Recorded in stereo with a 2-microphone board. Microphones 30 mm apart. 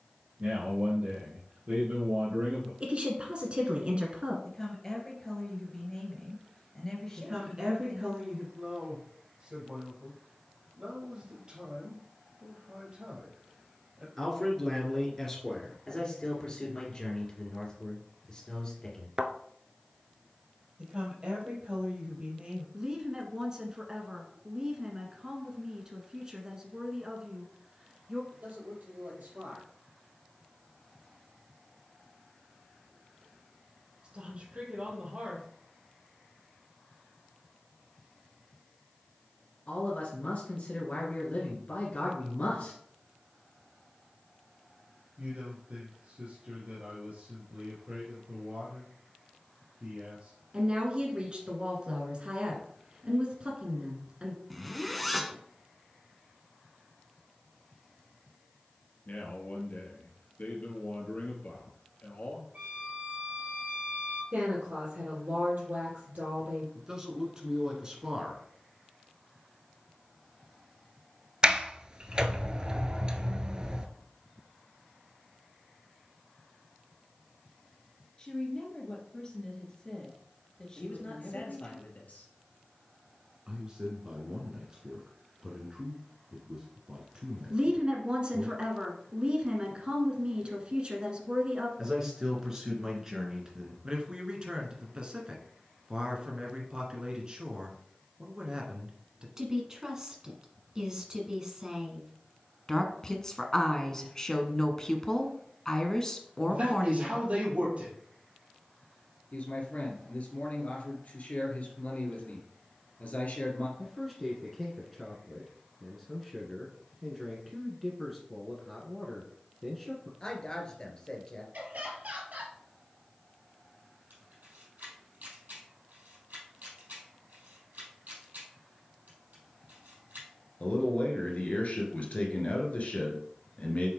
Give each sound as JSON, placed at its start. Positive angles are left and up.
{"t": 0.4, "sound": "a man speaking", "side_deg": -55, "distance_m": 3.5}
{"t": 2.8, "sound": "a woman speaking", "side_deg": -35, "distance_m": 1.5}
{"t": 4.5, "sound": "a woman speaking", "side_deg": 15, "distance_m": 2.5}
{"t": 7.2, "sound": "a woman speaking", "side_deg": -30, "distance_m": 1.8}
{"t": 8.6, "sound": "a man speaking", "side_deg": -30, "distance_m": 3.5}
{"t": 14.2, "sound": "a man speaking", "side_deg": 15, "distance_m": 2.5}
{"t": 15.9, "sound": "a man speaking", "side_deg": 30, "distance_m": 3.0}
{"t": 19.2, "sound": "a thud", "side_deg": -30, "distance_m": 0.8}
{"t": 20.8, "sound": "a woman speaking", "side_deg": -40, "distance_m": 4.0}
{"t": 22.7, "sound": "a woman speaking", "side_deg": -20, "distance_m": 1.7}
{"t": 28.3, "sound": "a man speaking", "side_deg": -70, "distance_m": 4.0}
{"t": 34.0, "sound": "a woman speaking", "side_deg": -40, "distance_m": 4.5}
{"t": 39.7, "sound": "a man speaking", "side_deg": 45, "distance_m": 2.0}
{"t": 45.2, "sound": "a man speaking", "side_deg": -50, "distance_m": 2.5}
{"t": 50.5, "sound": "a woman speaking", "side_deg": -35, "distance_m": 1.8}
{"t": 54.5, "sound": "a zipper", "side_deg": 0, "distance_m": 0.6}
{"t": 59.0, "sound": "a man speaking", "side_deg": 65, "distance_m": 2.5}
{"t": 62.5, "sound": "a violin", "side_deg": -50, "distance_m": 3.5}
{"t": 64.3, "sound": "a woman speaking", "side_deg": -75, "distance_m": 4.5}
{"t": 66.8, "sound": "a man speaking", "side_deg": -20, "distance_m": 1.8}
{"t": 71.4, "sound": "a sliding door", "side_deg": -30, "distance_m": 0.8}
{"t": 78.2, "sound": "a woman speaking", "side_deg": 30, "distance_m": 2.5}
{"t": 80.8, "sound": "a man speaking", "side_deg": 65, "distance_m": 2.5}
{"t": 83.5, "sound": "a man speaking", "side_deg": -30, "distance_m": 1.3}
{"t": 87.5, "sound": "a woman speaking", "side_deg": -35, "distance_m": 1.7}
{"t": 91.8, "sound": "a man speaking", "side_deg": -25, "distance_m": 2.5}
{"t": 93.8, "sound": "a man speaking", "side_deg": -30, "distance_m": 1.7}
{"t": 99.4, "sound": "a woman speaking", "side_deg": -20, "distance_m": 1.4}
{"t": 102.7, "sound": "a woman speaking", "side_deg": 20, "distance_m": 1.1}
{"t": 106.5, "sound": "a man speaking", "side_deg": -50, "distance_m": 4.0}
{"t": 109.3, "sound": "a man speaking", "side_deg": 50, "distance_m": 2.5}
{"t": 113.8, "sound": "a man speaking", "side_deg": 5, "distance_m": 1.4}
{"t": 120.2, "sound": "a woman speaking", "side_deg": 25, "distance_m": 2.0}
{"t": 121.5, "sound": "laughter", "side_deg": -60, "distance_m": 3.0}
{"t": 124.1, "sound": "a camera shutter", "side_deg": -75, "distance_m": 4.5}
{"t": 130.6, "sound": "a man speaking", "side_deg": 55, "distance_m": 2.0}